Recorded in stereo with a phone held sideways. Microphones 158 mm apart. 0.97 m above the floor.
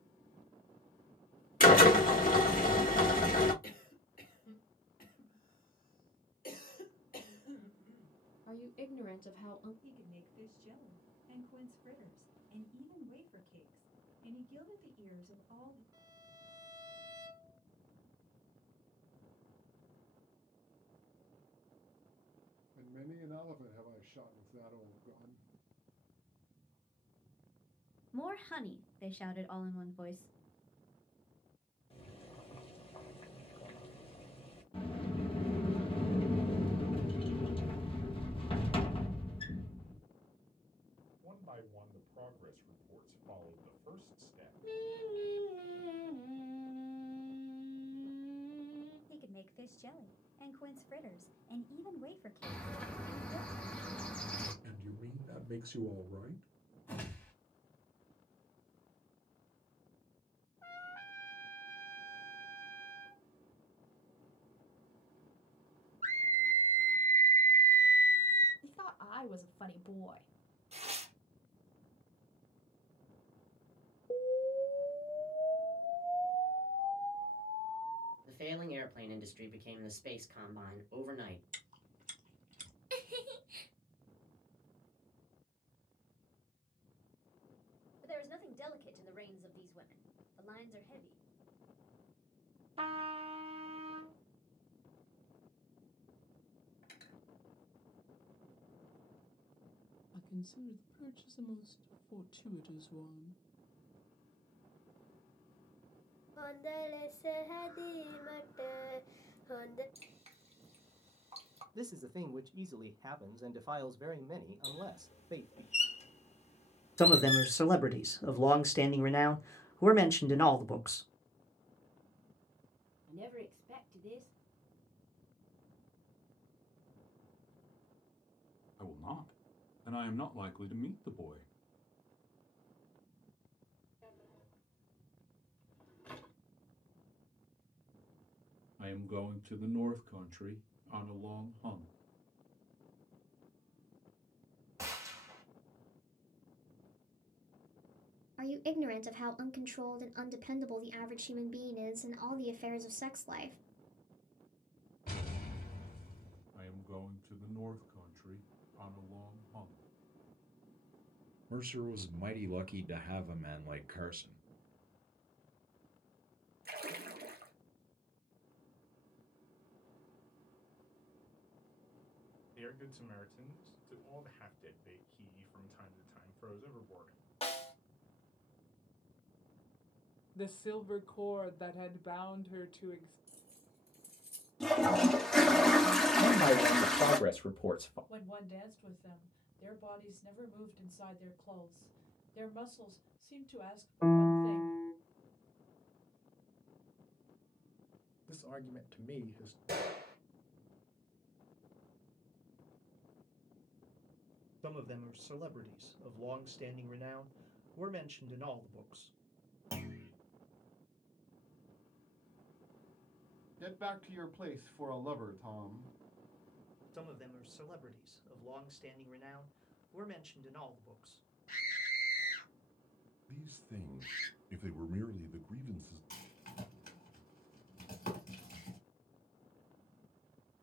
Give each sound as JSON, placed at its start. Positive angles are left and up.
{"t": 1.6, "sound": "a drill", "side_deg": 60, "distance_m": 1.5}
{"t": 3.6, "sound": "a cough", "side_deg": 60, "distance_m": 1.7}
{"t": 8.5, "sound": "a woman speaking", "side_deg": 55, "distance_m": 1.3}
{"t": 9.8, "sound": "a woman speaking", "side_deg": -45, "distance_m": 1.9}
{"t": 15.9, "sound": "a violin", "side_deg": -25, "distance_m": 0.9}
{"t": 22.8, "sound": "a man speaking", "side_deg": -60, "distance_m": 0.6}
{"t": 28.1, "sound": "a woman speaking", "side_deg": 10, "distance_m": 0.7}
{"t": 31.9, "sound": "boiling", "side_deg": 35, "distance_m": 0.8}
{"t": 34.7, "sound": "a sliding door", "side_deg": 35, "distance_m": 0.7}
{"t": 41.2, "sound": "a man speaking", "side_deg": -55, "distance_m": 1.8}
{"t": 44.6, "sound": "singing", "side_deg": 65, "distance_m": 1.5}
{"t": 49.1, "sound": "a woman speaking", "side_deg": 20, "distance_m": 0.6}
{"t": 52.4, "sound": "a bird", "side_deg": 5, "distance_m": 1.0}
{"t": 54.6, "sound": "a man speaking", "side_deg": -70, "distance_m": 0.8}
{"t": 56.9, "sound": "a whoosh", "side_deg": 10, "distance_m": 1.2}
{"t": 60.6, "sound": "a trumpet", "side_deg": 15, "distance_m": 0.6}
{"t": 66.0, "sound": "a scream", "side_deg": -50, "distance_m": 0.8}
{"t": 68.6, "sound": "a woman speaking", "side_deg": 35, "distance_m": 0.8}
{"t": 70.7, "sound": "tearing paper", "side_deg": -40, "distance_m": 0.6}
{"t": 74.1, "sound": "an explosion", "side_deg": 35, "distance_m": 0.7}
{"t": 78.3, "sound": "a man speaking", "side_deg": -65, "distance_m": 1.4}
{"t": 81.5, "sound": "chewing", "side_deg": -50, "distance_m": 0.9}
{"t": 82.9, "sound": "a giggle", "side_deg": -60, "distance_m": 0.7}
{"t": 88.0, "sound": "a woman speaking", "side_deg": 15, "distance_m": 0.9}
{"t": 92.8, "sound": "a trumpet", "side_deg": -35, "distance_m": 0.5}
{"t": 96.8, "sound": "cutlery clinking", "side_deg": 75, "distance_m": 1.3}
{"t": 100.1, "sound": "a woman speaking", "side_deg": 30, "distance_m": 0.5}
{"t": 106.4, "sound": "singing", "side_deg": 20, "distance_m": 0.5}
{"t": 110.0, "sound": "dripping", "side_deg": -40, "distance_m": 1.0}
{"t": 111.8, "sound": "a man speaking", "side_deg": -25, "distance_m": 0.5}
{"t": 114.6, "sound": "a squeak", "side_deg": 45, "distance_m": 0.6}
{"t": 117.0, "sound": "a man speaking", "side_deg": 15, "distance_m": 0.7}
{"t": 123.1, "sound": "a woman speaking", "side_deg": -50, "distance_m": 0.9}
{"t": 128.8, "sound": "a man speaking", "side_deg": 30, "distance_m": 0.7}
{"t": 134.0, "sound": "a drawer", "side_deg": 10, "distance_m": 1.0}
{"t": 138.8, "sound": "a man speaking", "side_deg": -50, "distance_m": 0.8}
{"t": 144.8, "sound": "a gunshot", "side_deg": -20, "distance_m": 0.8}
{"t": 148.4, "sound": "a woman speaking", "side_deg": -55, "distance_m": 0.6}
{"t": 155.1, "sound": "an explosion", "side_deg": 65, "distance_m": 1.9}
{"t": 156.6, "sound": "a man speaking", "side_deg": -15, "distance_m": 1.1}
{"t": 161.5, "sound": "a man speaking", "side_deg": -65, "distance_m": 0.6}
{"t": 166.7, "sound": "a splash", "side_deg": -70, "distance_m": 0.7}
{"t": 172.6, "sound": "a man speaking", "side_deg": 10, "distance_m": 1.2}
{"t": 177.4, "sound": "a snare drum", "side_deg": 40, "distance_m": 0.8}
{"t": 180.3, "sound": "a woman speaking", "side_deg": 30, "distance_m": 0.6}
{"t": 183.3, "sound": "keys jangling", "side_deg": 80, "distance_m": 1.5}
{"t": 184.6, "sound": "a toilet flushing", "side_deg": 5, "distance_m": 0.8}
{"t": 186.2, "sound": "a man speaking", "side_deg": 30, "distance_m": 0.7}
{"t": 188.1, "sound": "a woman speaking", "side_deg": 55, "distance_m": 1.5}
{"t": 194.0, "sound": "a piano", "side_deg": 5, "distance_m": 0.6}
{"t": 198.3, "sound": "a man speaking", "side_deg": 10, "distance_m": 0.7}
{"t": 199.7, "sound": "a gunshot", "side_deg": -80, "distance_m": 1.4}
{"t": 204.6, "sound": "a man speaking", "side_deg": -45, "distance_m": 0.7}
{"t": 209.7, "sound": "a clunk", "side_deg": -15, "distance_m": 0.9}
{"t": 213.6, "sound": "a man speaking", "side_deg": -10, "distance_m": 1.2}
{"t": 216.9, "sound": "a man speaking", "side_deg": -5, "distance_m": 1.1}
{"t": 221.5, "sound": "a scream", "side_deg": 60, "distance_m": 1.9}
{"t": 223.3, "sound": "a man speaking", "side_deg": -10, "distance_m": 0.5}
{"t": 226.1, "sound": "a rattle", "side_deg": 60, "distance_m": 2.0}